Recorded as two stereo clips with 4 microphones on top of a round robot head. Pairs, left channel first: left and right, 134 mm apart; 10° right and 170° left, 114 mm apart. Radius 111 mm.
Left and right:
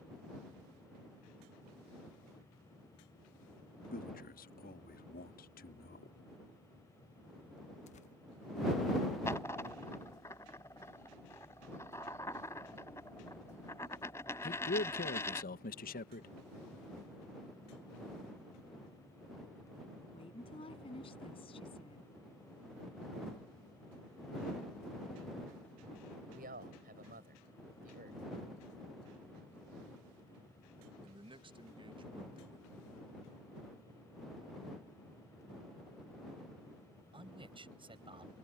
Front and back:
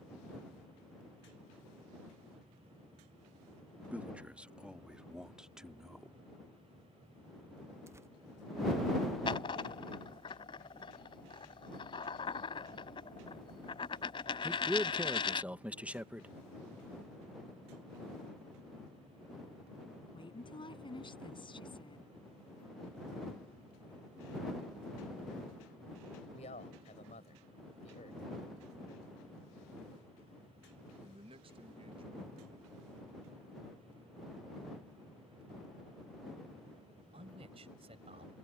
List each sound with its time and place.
3.9 s a man speaking: 90° left; by 6.1 s 80° left
7.9 s tearing paper: 110° left
9.2 s a dropped coin: 15° left
14.4 s a man speaking: 90° left
20.1 s a woman speaking: 35° left
26.3 s a man speaking: 60° right
31.0 s a man speaking: 140° right
37.1 s a man speaking: 140° right